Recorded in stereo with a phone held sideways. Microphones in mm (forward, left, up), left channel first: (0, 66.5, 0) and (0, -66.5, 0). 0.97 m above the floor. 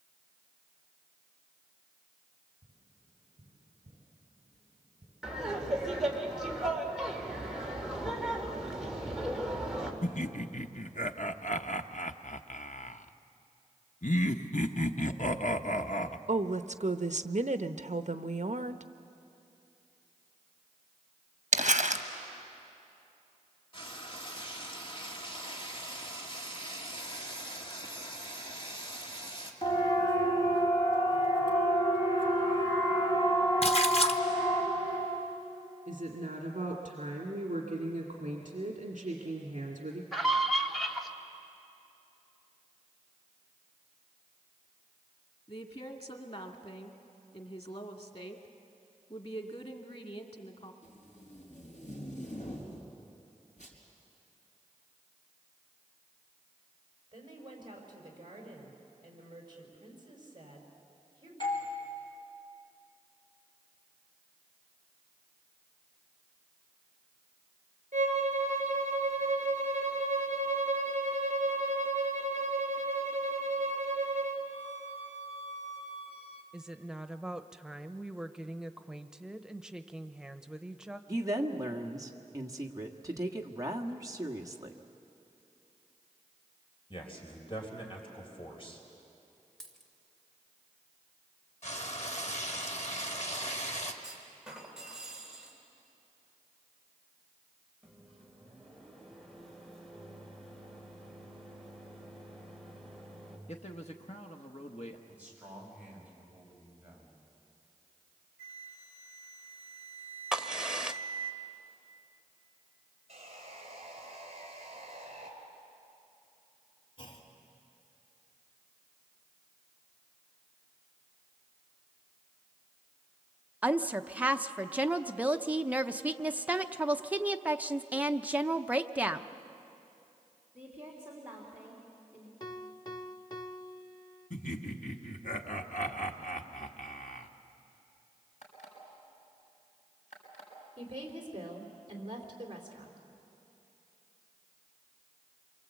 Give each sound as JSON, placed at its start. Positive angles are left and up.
{"t": 2.6, "sound": "tapping", "side_deg": -45, "distance_m": 9.0}
{"t": 5.2, "sound": "laughter", "side_deg": -5, "distance_m": 4.0}
{"t": 10.0, "sound": "laughter", "side_deg": 65, "distance_m": 0.9}
{"t": 16.3, "sound": "a woman speaking", "side_deg": -60, "distance_m": 0.8}
{"t": 21.5, "sound": "crumpling", "side_deg": -65, "distance_m": 1.0}
{"t": 23.7, "sound": "frying", "side_deg": 40, "distance_m": 2.0}
{"t": 29.6, "sound": "a siren", "side_deg": 35, "distance_m": 3.0}
{"t": 33.6, "sound": "a splash", "side_deg": 50, "distance_m": 1.1}
{"t": 35.9, "sound": "a woman speaking", "side_deg": -70, "distance_m": 1.9}
{"t": 40.1, "sound": "a scream", "side_deg": 0, "distance_m": 2.0}
{"t": 45.5, "sound": "a woman speaking", "side_deg": 50, "distance_m": 2.0}
{"t": 50.8, "sound": "tape being pulled", "side_deg": 65, "distance_m": 4.5}
{"t": 57.1, "sound": "a woman speaking", "side_deg": -35, "distance_m": 5.0}
{"t": 61.4, "sound": "a doorbell", "side_deg": 40, "distance_m": 5.0}
{"t": 67.9, "sound": "a violin", "side_deg": -65, "distance_m": 4.0}
{"t": 74.5, "sound": "a violin", "side_deg": 55, "distance_m": 2.5}
{"t": 76.5, "sound": "a woman speaking", "side_deg": -5, "distance_m": 0.8}
{"t": 81.1, "sound": "a woman speaking", "side_deg": -25, "distance_m": 1.7}
{"t": 86.9, "sound": "a man speaking", "side_deg": 45, "distance_m": 3.5}
{"t": 89.6, "sound": "a dropped coin", "side_deg": 5, "distance_m": 2.0}
{"t": 91.6, "sound": "frying", "side_deg": 60, "distance_m": 1.9}
{"t": 94.0, "sound": "a clunk", "side_deg": -5, "distance_m": 4.0}
{"t": 97.8, "sound": "a microwave", "side_deg": 5, "distance_m": 3.0}
{"t": 103.5, "sound": "a man speaking", "side_deg": 55, "distance_m": 1.2}
{"t": 105.1, "sound": "a man speaking", "side_deg": -10, "distance_m": 7.0}
{"t": 108.4, "sound": "a flute", "side_deg": 75, "distance_m": 1.4}
{"t": 110.3, "sound": "a crack", "side_deg": -5, "distance_m": 0.8}
{"t": 113.1, "sound": "sawing", "side_deg": -50, "distance_m": 3.5}
{"t": 117.0, "sound": "a clunk", "side_deg": 40, "distance_m": 2.5}
{"t": 123.6, "sound": "a woman speaking", "side_deg": -10, "distance_m": 0.7}
{"t": 130.6, "sound": "a woman speaking", "side_deg": -15, "distance_m": 3.5}
{"t": 132.4, "sound": "a piano", "side_deg": 30, "distance_m": 0.8}
{"t": 134.3, "sound": "laughter", "side_deg": 70, "distance_m": 1.6}
{"t": 138.4, "sound": "an alarm clock", "side_deg": 60, "distance_m": 6.0}
{"t": 140.8, "sound": "a woman speaking", "side_deg": -40, "distance_m": 3.5}